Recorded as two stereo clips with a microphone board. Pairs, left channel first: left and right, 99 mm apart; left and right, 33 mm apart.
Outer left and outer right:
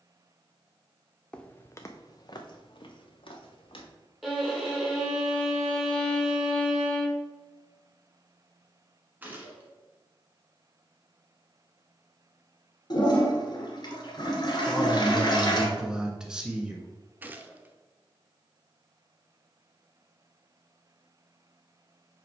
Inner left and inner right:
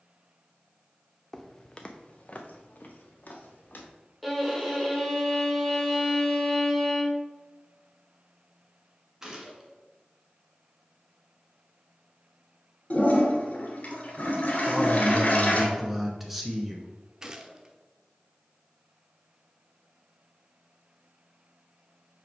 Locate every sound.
1.3 s footsteps: 10° left (ahead or behind), 0.7 m; by 3.9 s 65° left (ahead or behind), 1.9 m
4.2 s a violin: centre (ahead or behind), 1.4 m
9.2 s a gunshot: 20° right (ahead or behind), 1.3 m
12.9 s a toilet flushing: 45° left (ahead or behind), 1.6 m
14.7 s a man speaking: 5° right (ahead or behind), 1.0 m
17.2 s a gunshot: 20° right (ahead or behind), 0.6 m